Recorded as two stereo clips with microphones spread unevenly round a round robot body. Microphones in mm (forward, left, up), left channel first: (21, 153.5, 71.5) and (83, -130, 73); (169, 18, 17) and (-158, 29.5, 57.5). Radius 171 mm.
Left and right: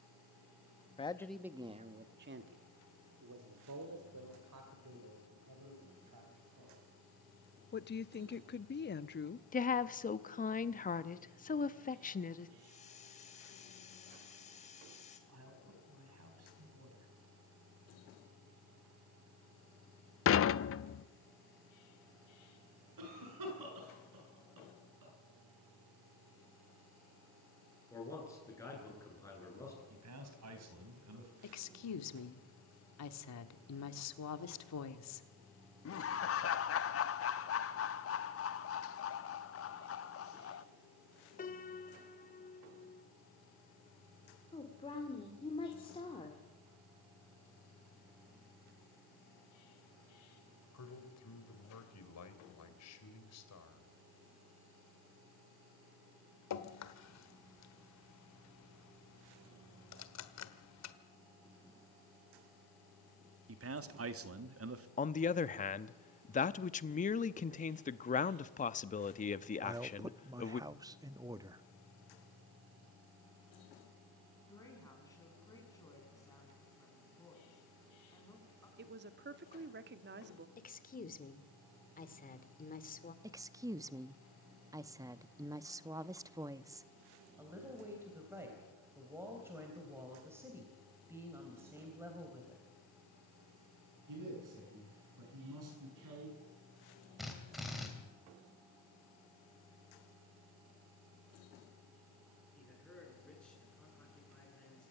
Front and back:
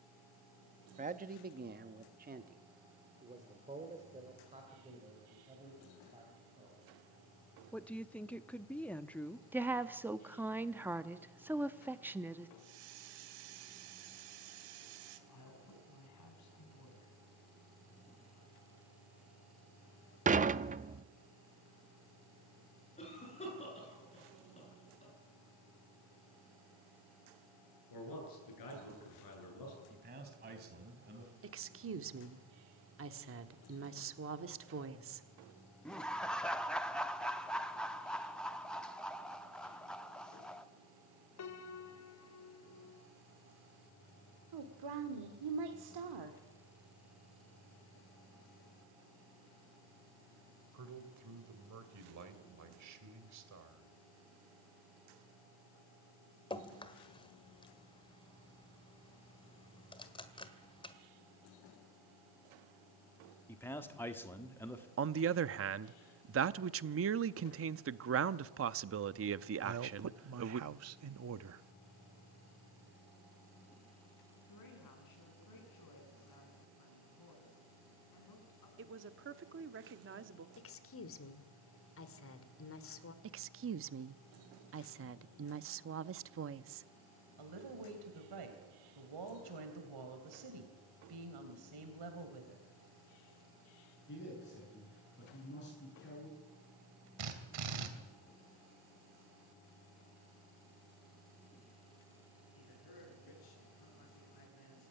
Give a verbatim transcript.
Tragedy began with Chanty, who was the boldest little cockatoo ever discovered. What do you think it could be, Andrew? To have so kind-hearted, so affectionate a... I'll put my house in order. For once, the guidebook for Tyler Russell. He passed Iceland and the... Excuse me, I said in my suavest voice. Oh, Brownie, you might starve. Hurtled through the murky light like shooting stars. He passed Iceland and the... On the other hand, that which merely contains the ground of possibility of the action... I'll put my of house in order. It was a perfectly recognizable... Excuse me, I said in my suave... Excuse me, I said in my suavest voice. A little way to the right, the wall joined the wall of the city, being on the same level with it. He did, Satan, but he must be carried... He had heard rich and unoccupied men's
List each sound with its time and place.
1.0 s a man speaking: 130° left, 0.9 m; by 6.8 s 105° right, 4.5 m
7.7 s a woman speaking: 75° left, 0.8 m
9.5 s a woman speaking: 85° left, 0.9 m
12.6 s a hiss: 170° left, 2 m
15.3 s a man speaking: 40° right, 4.5 m
20.3 s dishes clattering: 110° left, 0.7 m
23.0 s a cough: 75° right, 9 m
27.9 s a man speaking: 20° left, 8 m
29.9 s a man speaking: 120° right, 3.5 m
31.4 s a woman speaking: 125° left, 1.4 m
35.9 s laughter: 80° left, 1.0 m
41.4 s a piano: 40° left, 1.3 m
44.5 s a woman speaking: 175° left, 1.9 m
50.7 s a man speaking: 140° left, 3 m
56.5 s dripping: 70° left, 1.5 m
63.5 s a man speaking: 75° right, 1.4 m
65.0 s a man speaking: 150° left, 0.7 m
69.6 s a man speaking: 150° right, 0.7 m
74.4 s a woman speaking: 25° left, 7 m
78.8 s a woman speaking: 130° right, 1.0 m
80.6 s a woman speaking: 40° left, 1.8 m
83.2 s a woman speaking: 150° right, 0.6 m
87.4 s a woman speaking: 160° right, 3 m
94.1 s a man speaking: 60° right, 10 m
97.2 s a drill: 170° right, 2.5 m
102.5 s a man speaking: 15° left, 10 m